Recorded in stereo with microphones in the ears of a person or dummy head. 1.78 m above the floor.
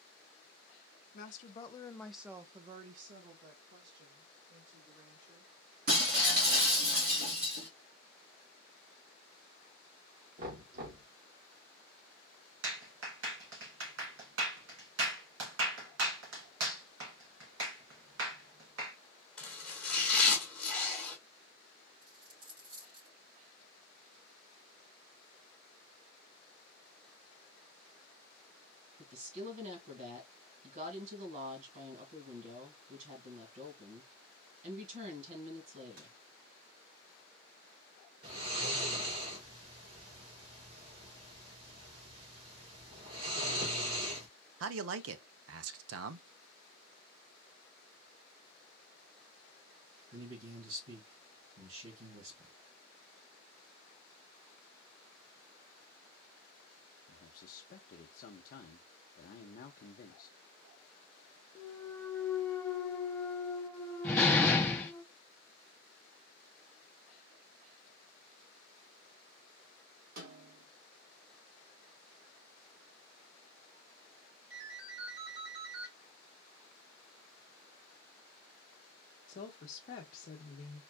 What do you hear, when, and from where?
1.1 s a woman speaking: 50° left (ahead or behind), 0.8 m; by 5.5 s 75° right (ahead or behind), 2 m
5.9 s breaking glass: 40° right (ahead or behind), 2 m
10.4 s knocking: 55° right (ahead or behind), 1.8 m
12.6 s a clap: 80° right, 2.5 m
19.4 s chopping: centre (ahead or behind), 1.5 m
22.0 s a dropped coin: 70° right (ahead or behind), 3.5 m
29.0 s a woman speaking: 50° right (ahead or behind), 2 m
36.0 s crushing: 75° right (ahead or behind), 2 m
38.2 s snoring: 60° right (ahead or behind), 2.5 m
44.6 s a man speaking: 85° right, 0.5 m
50.1 s a man speaking: 85° right, 2.5 m
57.1 s a man speaking: 50° left (ahead or behind), 0.5 m
61.5 s a clunk: 15° left (ahead or behind), 0.8 m
64.0 s a door slam: 5° left (ahead or behind), 0.5 m
70.2 s a snare drum: 55° right (ahead or behind), 2.0 m
74.5 s a ringtone: 60° right (ahead or behind), 2.5 m
79.3 s a woman speaking: 40° left (ahead or behind), 0.7 m